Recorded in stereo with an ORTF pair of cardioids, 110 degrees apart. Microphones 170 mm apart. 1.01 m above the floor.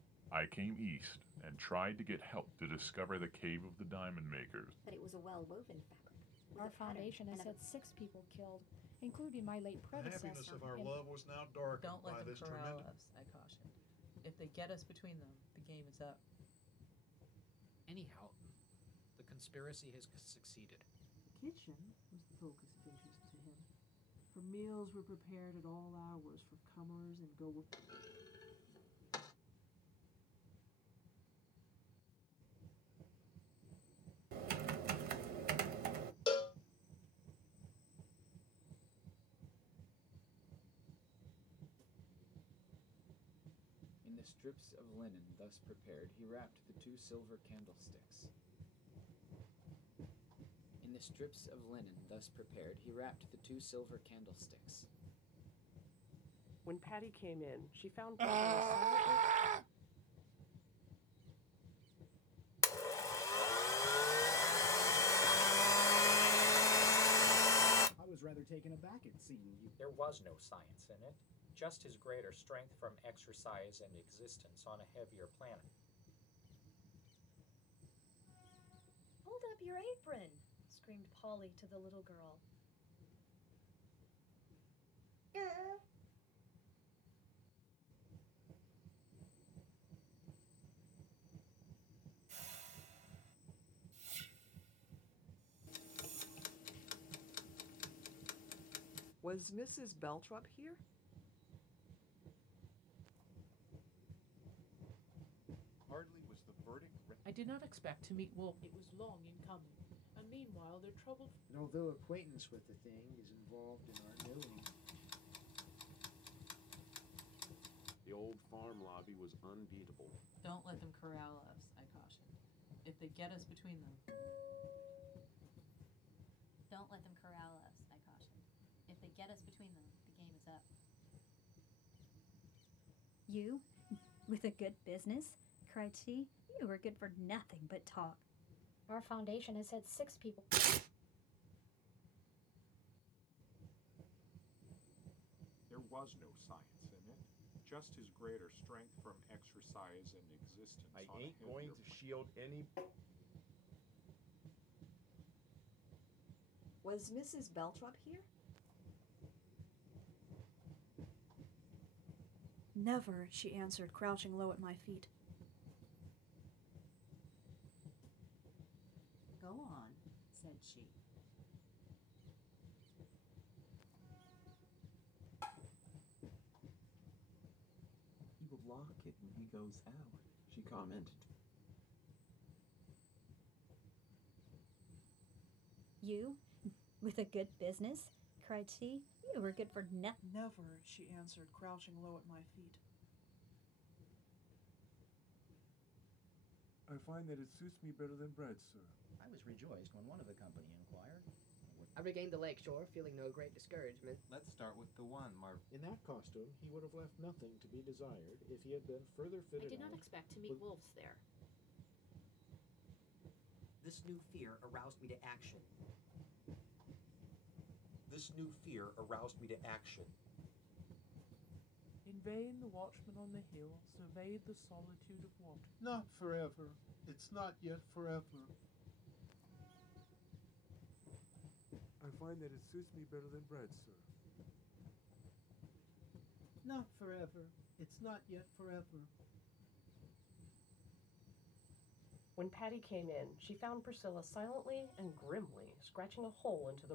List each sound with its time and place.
0.3 s a man speaking: 10° right, 0.7 m
4.8 s a woman speaking: 45° left, 1.0 m
6.6 s a woman speaking: 50° left, 0.7 m
9.9 s a man speaking: 50° left, 1.2 m
11.8 s a woman speaking: 25° left, 0.9 m
17.9 s a man speaking: 5° left, 0.7 m
21.3 s a woman speaking: 30° left, 1.4 m
27.7 s a clunk: 25° left, 0.7 m
34.3 s typing on a keyboard: 65° right, 0.7 m
36.3 s a cowbell: 30° left, 0.9 m
44.0 s a man speaking: 20° left, 0.8 m
50.8 s a man speaking: 35° left, 0.8 m
56.7 s a woman speaking: 15° left, 0.5 m
58.2 s a scream: 45° right, 0.6 m
62.6 s a blender: 20° left, 0.7 m
68.0 s a man speaking: 60° left, 0.7 m
69.8 s a man speaking: 35° left, 1.2 m
79.2 s a woman speaking: 40° left, 1.3 m
85.3 s a child speaking: 50° right, 0.6 m
92.3 s a whoosh: 45° right, 0.6 m
95.7 s ticking: 55° left, 0.6 m
99.2 s a woman speaking: 10° left, 0.5 m
105.9 s a man speaking: 30° left, 1.0 m
107.2 s a woman speaking: 65° right, 0.7 m
108.6 s a woman speaking: 35° left, 1.1 m
111.5 s a man speaking: 55° left, 0.8 m
113.9 s ticking: 30° left, 1.4 m
118.0 s a man speaking: 25° left, 0.6 m
120.4 s a woman speaking: 30° left, 1.3 m
124.1 s a guitar: 60° left, 1.0 m
126.7 s a woman speaking: 35° left, 1.3 m
133.3 s a woman speaking: 55° left, 0.6 m
138.9 s a woman speaking: 35° left, 1.2 m
140.5 s tearing paper: 60° right, 0.5 m
145.7 s a man speaking: 10° left, 0.9 m
150.9 s a man speaking: 15° right, 0.6 m
152.8 s tapping: 70° left, 1.0 m
156.8 s a woman speaking: 35° left, 0.9 m
162.8 s a woman speaking: 70° right, 0.7 m
169.4 s a woman speaking: 30° left, 1.4 m
175.4 s tapping: 15° left, 0.6 m
178.4 s a woman speaking: 20° left, 0.8 m
186.0 s a woman speaking: 35° right, 0.6 m
190.2 s a woman speaking: 40° left, 1.3 m
196.9 s a man speaking: 20° left, 0.9 m
199.2 s a man speaking: 70° right, 0.7 m
202.0 s a man speaking: 65° right, 0.6 m
204.3 s a man speaking: 35° left, 1.4 m
205.7 s a man speaking: 25° left, 0.8 m
209.6 s a woman speaking: 40° left, 1.0 m
213.8 s a man speaking: 50° left, 1.3 m
218.1 s a man speaking: 35° left, 1.2 m
222.1 s a woman speaking: 20° left, 0.9 m
225.8 s a man speaking: 25° left, 1.0 m
232.0 s a man speaking: 20° left, 0.6 m
236.6 s a man speaking: 55° left, 0.7 m
242.4 s a woman speaking: 35° left, 1.2 m